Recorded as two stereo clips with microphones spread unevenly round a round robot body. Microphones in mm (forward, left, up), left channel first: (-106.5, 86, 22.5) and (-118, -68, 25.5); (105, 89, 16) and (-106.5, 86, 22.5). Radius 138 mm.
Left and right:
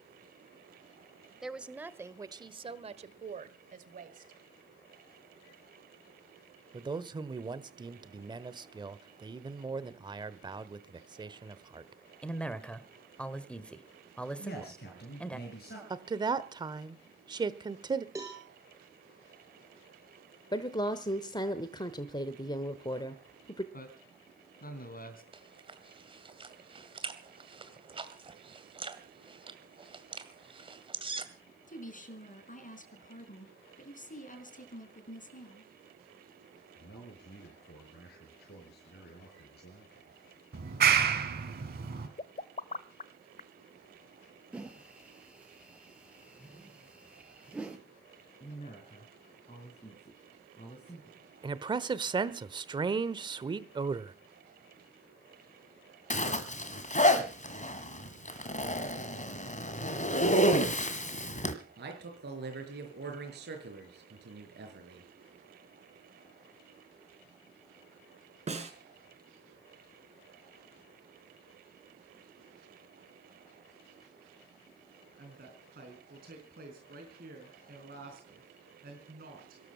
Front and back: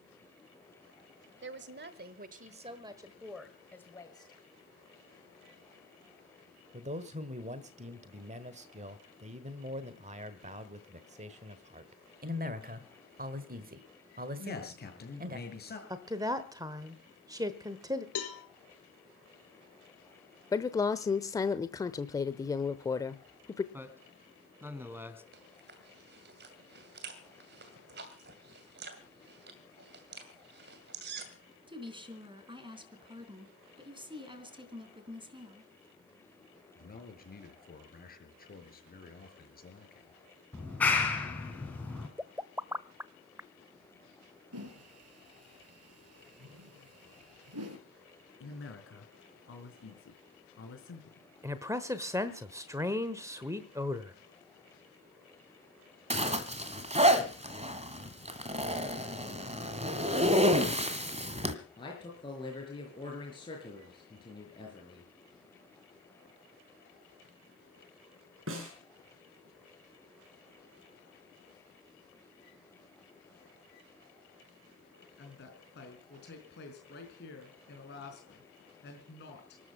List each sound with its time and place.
1.4 s a woman speaking: straight behind, 1.5 m; by 4.4 s 65° right, 1.9 m
6.7 s a man speaking: 140° right, 1.4 m
12.2 s a man speaking: 165° left, 1.8 m
14.4 s a man speaking: 45° left, 7 m
15.9 s a woman speaking: 120° right, 1.1 m
18.1 s a cowbell: 15° right, 1.9 m
20.5 s a woman speaking: 55° left, 0.9 m
23.7 s a man speaking: 100° left, 4 m
25.3 s chewing: 145° right, 2.5 m
31.7 s a woman speaking: 115° left, 4 m
36.8 s a man speaking: 45° left, 5.5 m
40.5 s a clap: 85° right, 2.5 m
42.2 s a pop: 100° left, 0.6 m
44.5 s a whoosh: 175° right, 4 m
48.4 s a man speaking: 20° left, 4 m
51.4 s a man speaking: 110° right, 1.1 m
56.1 s a zipper: 120° left, 1.9 m
61.8 s a man speaking: 75° right, 5 m
68.5 s a snare drum: 135° right, 5 m
75.2 s a woman speaking: 50° right, 4.5 m